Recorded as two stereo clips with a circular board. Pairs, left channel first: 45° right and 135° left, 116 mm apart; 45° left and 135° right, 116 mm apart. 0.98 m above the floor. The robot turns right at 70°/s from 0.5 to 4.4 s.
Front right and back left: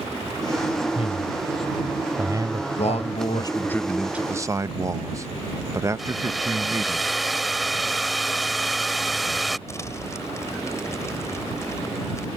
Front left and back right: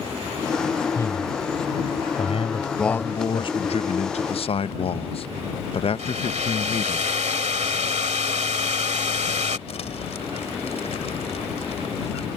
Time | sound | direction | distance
0.9 | a man speaking | 25° right | ?
2.8 | a man speaking | 40° right | ?
6.0 | a hair dryer | 135° right | ?
9.7 | crumpling | 20° left | ?